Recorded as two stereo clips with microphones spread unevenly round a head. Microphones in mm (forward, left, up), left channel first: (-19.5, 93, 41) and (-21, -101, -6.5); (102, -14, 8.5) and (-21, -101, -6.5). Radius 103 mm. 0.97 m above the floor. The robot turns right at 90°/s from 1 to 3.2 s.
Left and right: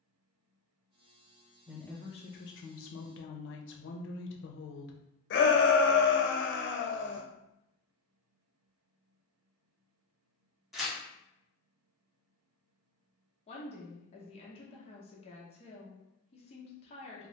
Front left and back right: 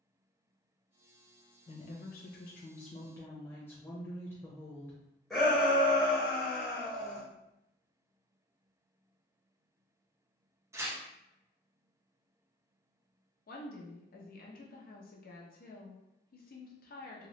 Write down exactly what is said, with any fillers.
Then ever Sir Tristram smote down knights wonderly to behold. One day as he entered the house at Gad's Hill, he seemed tired and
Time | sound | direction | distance
1.7 | a woman speaking | 20° right | 0.6 m
5.3 | a shout | 125° left | 0.5 m
10.7 | tearing paper | 140° right | 0.8 m
13.5 | a woman speaking | 25° left | 0.8 m